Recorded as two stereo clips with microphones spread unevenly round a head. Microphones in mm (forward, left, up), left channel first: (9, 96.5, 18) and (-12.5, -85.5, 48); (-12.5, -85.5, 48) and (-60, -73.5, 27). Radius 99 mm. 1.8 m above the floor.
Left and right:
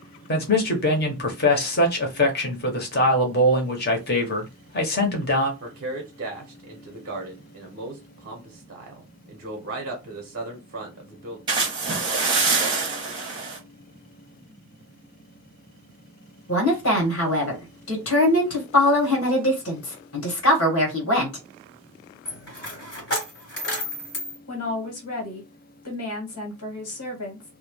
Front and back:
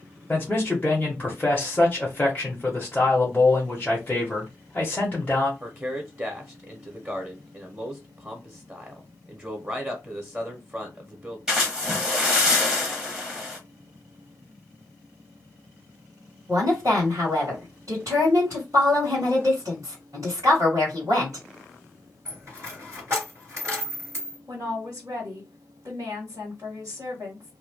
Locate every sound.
0.3 s a man speaking: 45° left, 0.8 m
5.6 s a man speaking: 130° right, 0.9 m
11.5 s a splash: 85° right, 1.0 m
16.5 s a woman speaking: 100° left, 1.3 m
22.2 s a dropped coin: 90° left, 2.0 m
24.5 s a woman speaking: 95° left, 1.3 m